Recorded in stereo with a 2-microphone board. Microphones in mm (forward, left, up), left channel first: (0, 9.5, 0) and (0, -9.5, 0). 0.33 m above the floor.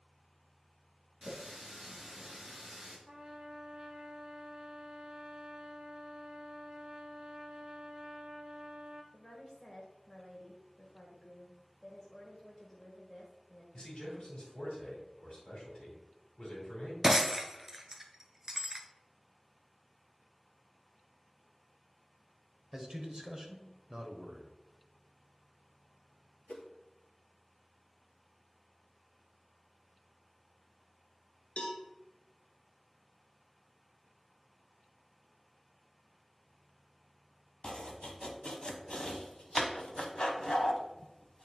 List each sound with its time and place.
1.2 s a running tap: 25° right (ahead or behind), 3.5 m
3.1 s a trumpet: 40° right (ahead or behind), 1.0 m
9.1 s a woman speaking: 20° left (ahead or behind), 1.4 m
13.7 s a man speaking: 60° left (ahead or behind), 3 m
17.0 s breaking glass: 30° right (ahead or behind), 0.9 m
22.7 s a man speaking: 30° right (ahead or behind), 1.3 m
26.5 s a whoosh: 65° left (ahead or behind), 1.2 m
31.6 s a cowbell: 85° left, 1.4 m
37.6 s chopping: 55° left (ahead or behind), 1.0 m